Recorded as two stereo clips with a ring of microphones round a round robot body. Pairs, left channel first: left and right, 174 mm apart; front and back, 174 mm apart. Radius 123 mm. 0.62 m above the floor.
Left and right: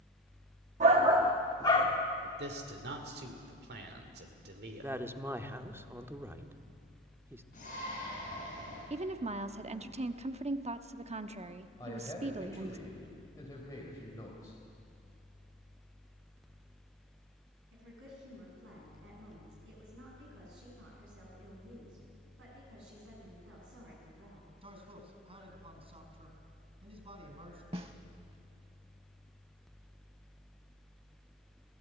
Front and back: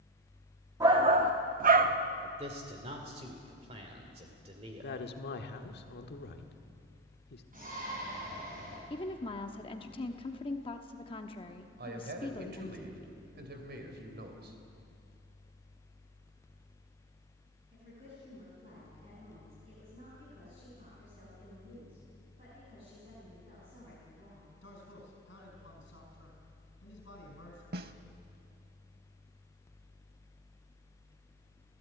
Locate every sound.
0.8 s a shout: 110° right, 0.8 m; by 2.0 s 150° left, 1.3 m
2.2 s a man speaking: 120° right, 2 m
4.8 s a woman speaking: 15° right, 1.4 m
7.5 s a shout: 145° left, 5.5 m
8.9 s a woman speaking: 55° right, 0.9 m
11.8 s a man speaking: 165° left, 3 m
17.7 s a woman speaking: 110° right, 7 m
24.6 s a man speaking: 35° right, 5.5 m
27.7 s a snare drum: 155° right, 0.6 m